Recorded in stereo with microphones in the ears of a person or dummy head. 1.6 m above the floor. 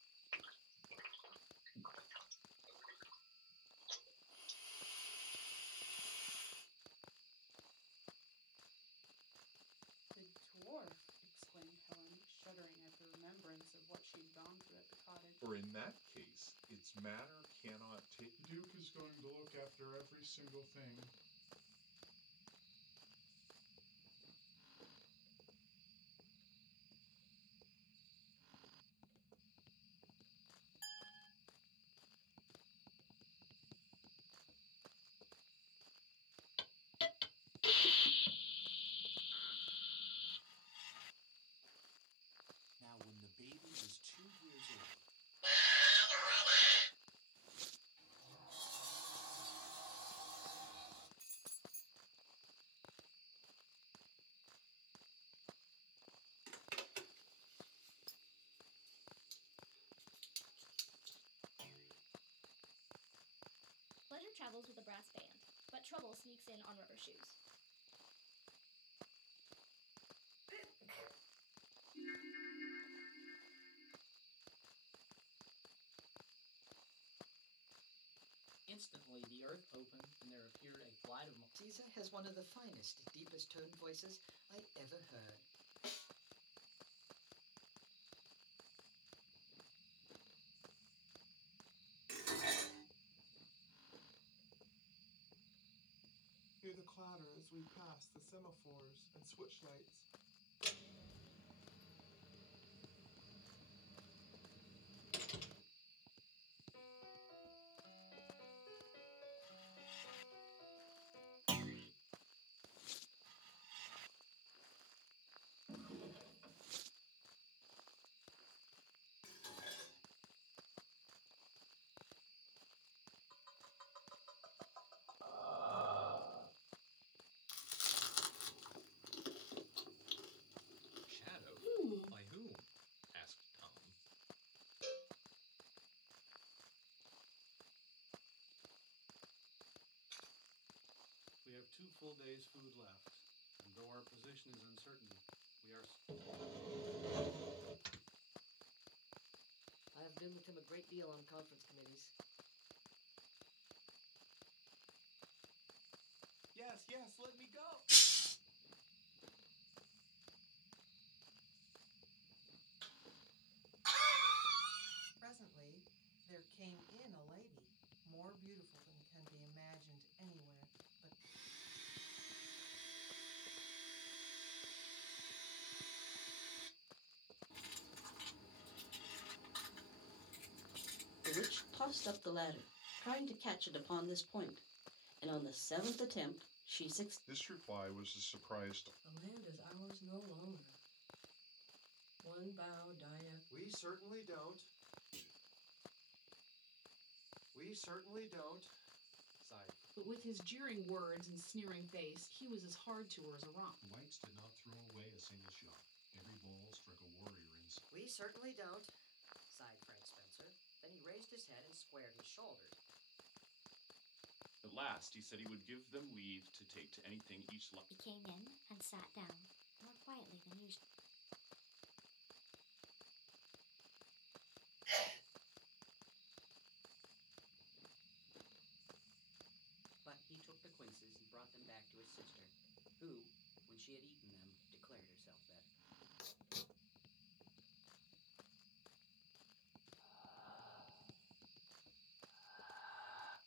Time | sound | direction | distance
0.3 | a gasp | 20° right (ahead or behind) | 1.7 m
4.3 | a hiss | 15° left (ahead or behind) | 0.5 m
10.2 | a woman speaking | 20° left (ahead or behind) | 0.8 m
15.4 | a man speaking | 35° right (ahead or behind) | 0.6 m
18.4 | a man speaking | 35° right (ahead or behind) | 1.4 m
30.8 | a clink | 5° right (ahead or behind) | 1.5 m
36.6 | a hiss | 25° left (ahead or behind) | 0.5 m
42.8 | a man speaking | 70° right (ahead or behind) | 0.7 m
45.4 | a shout | 15° right (ahead or behind) | 1.0 m
48.0 | a sliding door | 35° right (ahead or behind) | 1.4 m
51.2 | keys jangling | 15° right (ahead or behind) | 1.0 m
56.5 | a zipper | 55° right (ahead or behind) | 1.1 m
61.6 | a clunk | 20° right (ahead or behind) | 1.4 m
64.1 | a woman speaking | 35° right (ahead or behind) | 0.7 m
70.5 | a sneeze | 25° right (ahead or behind) | 1.3 m
71.9 | a ringtone | 35° left (ahead or behind) | 0.8 m
78.7 | a man speaking | 40° left (ahead or behind) | 0.9 m
81.5 | a man speaking | 70° right (ahead or behind) | 0.8 m
85.8 | a snare drum | 65° left (ahead or behind) | 0.7 m
92.1 | dishes clattering | 45° right (ahead or behind) | 0.8 m
96.6 | a woman speaking | 40° left (ahead or behind) | 0.8 m
100.6 | a door slam | 35° left (ahead or behind) | 1.3 m
106.7 | a piano | 20° left (ahead or behind) | 1.2 m
111.5 | a clunk | 25° right (ahead or behind) | 0.8 m
115.7 | a drawer | 25° right (ahead or behind) | 1.0 m
119.2 | dishes clattering | 30° left (ahead or behind) | 1.2 m
123.3 | tapping | 5° right (ahead or behind) | 1.4 m
125.2 | breathing | 60° right (ahead or behind) | 1.0 m
127.5 | chewing | 75° left (ahead or behind) | 0.6 m
131.1 | a man speaking | 50° right (ahead or behind) | 0.8 m
134.8 | a cowbell | 30° right (ahead or behind) | 1.6 m
140.1 | a camera shutter | 35° right (ahead or behind) | 1.5 m
141.4 | a man speaking | 40° right (ahead or behind) | 0.9 m
146.1 | sawing | 25° right (ahead or behind) | 0.7 m
147.8 | snoring | 25° right (ahead or behind) | 1.4 m
149.9 | a man speaking | 65° left (ahead or behind) | 0.5 m
156.6 | a man speaking | 40° right (ahead or behind) | 0.8 m
157.9 | breaking glass | 25° left (ahead or behind) | 1.6 m
162.8 | a cough | 55° right (ahead or behind) | 0.9 m
165.2 | a woman speaking | 65° right (ahead or behind) | 1.1 m
171.2 | a blender | 35° right (ahead or behind) | 0.9 m
177.5 | cutlery clinking | 25° left (ahead or behind) | 0.7 m
181.3 | a woman speaking | 20° left (ahead or behind) | 0.9 m
187.3 | a man speaking | 5° left (ahead or behind) | 0.6 m
189.0 | a woman speaking | 55° right (ahead or behind) | 1.0 m
193.5 | a man speaking | 25° left (ahead or behind) | 1.1 m
195.1 | a clunk | 25° right (ahead or behind) | 0.5 m
197.5 | a man speaking | 5° right (ahead or behind) | 1.1 m
200.0 | a woman speaking | 50° right (ahead or behind) | 0.9 m
203.8 | a man speaking | 35° right (ahead or behind) | 1.5 m
207.9 | a man speaking | 75° right (ahead or behind) | 0.8 m
214.6 | a man speaking | centre (ahead or behind) | 0.8 m
217.9 | a woman speaking | 45° left (ahead or behind) | 0.5 m
224.9 | a sneeze | 45° right (ahead or behind) | 0.6 m
230.1 | a man speaking | 10° left (ahead or behind) | 0.6 m
236.2 | writing | 50° left (ahead or behind) | 0.6 m
240.0 | breathing | 10° left (ahead or behind) | 1.0 m